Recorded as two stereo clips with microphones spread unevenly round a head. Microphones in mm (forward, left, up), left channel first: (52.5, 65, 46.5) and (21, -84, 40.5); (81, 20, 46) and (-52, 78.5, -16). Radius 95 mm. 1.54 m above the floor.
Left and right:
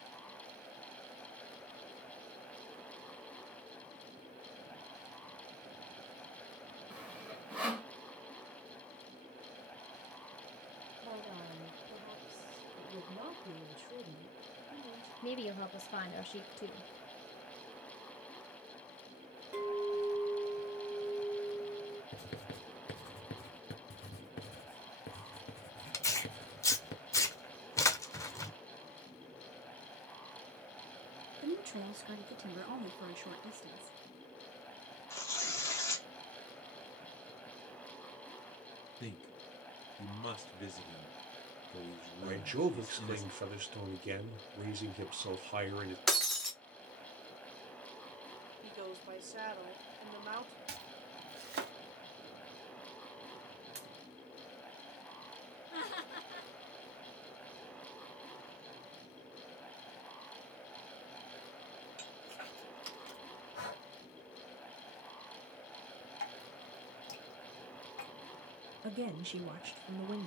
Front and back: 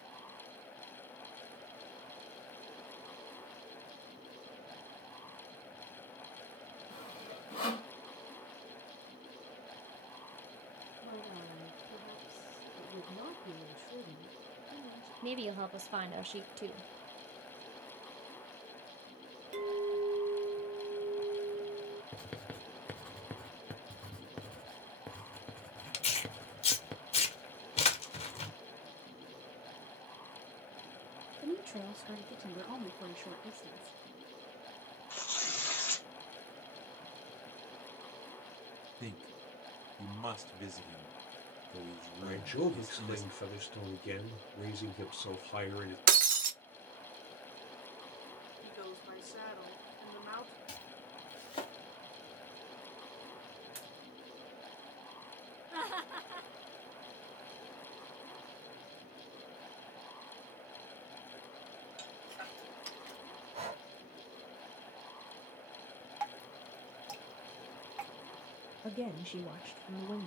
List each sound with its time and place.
6.9 s sawing: 20° right, 1.1 m
11.0 s a woman speaking: 50° right, 1.2 m
15.2 s a woman speaking: 95° left, 0.5 m
19.5 s a clink: 170° right, 0.8 m
22.1 s writing: 60° left, 0.8 m
25.9 s tearing paper: 10° left, 0.7 m
31.4 s a woman speaking: 115° right, 1.0 m
35.1 s tearing paper: 15° left, 0.7 m
39.0 s a man speaking: 80° left, 1.7 m
42.2 s a man speaking: 65° right, 1.1 m
46.1 s breaking glass: 160° left, 0.6 m
48.6 s a woman speaking: 60° right, 1.0 m
50.7 s chopping: 85° right, 0.8 m
53.8 s a pop: 130° right, 0.8 m
55.7 s laughter: 70° left, 1.0 m
62.0 s footsteps: 125° right, 1.8 m; by 63.2 s 75° right, 1.6 m
63.5 s breathing: 105° left, 1.0 m
66.2 s dripping: 75° left, 1.2 m
68.8 s a woman speaking: 100° right, 0.8 m